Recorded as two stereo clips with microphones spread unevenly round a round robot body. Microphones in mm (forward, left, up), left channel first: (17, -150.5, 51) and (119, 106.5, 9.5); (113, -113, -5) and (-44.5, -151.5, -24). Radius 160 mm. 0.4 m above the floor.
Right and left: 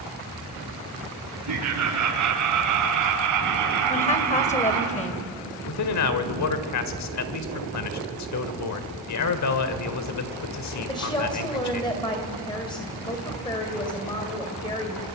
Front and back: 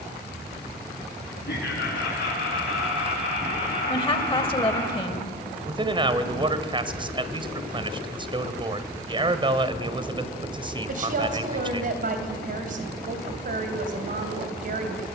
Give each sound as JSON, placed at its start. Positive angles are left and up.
{"t": 1.5, "sound": "laughter", "azimuth_deg": 50, "distance_m": 4.5}
{"t": 3.9, "sound": "a woman speaking", "azimuth_deg": -45, "distance_m": 2.0}
{"t": 5.7, "sound": "a man speaking", "azimuth_deg": -120, "distance_m": 1.8}
{"t": 10.9, "sound": "a woman speaking", "azimuth_deg": 170, "distance_m": 2.5}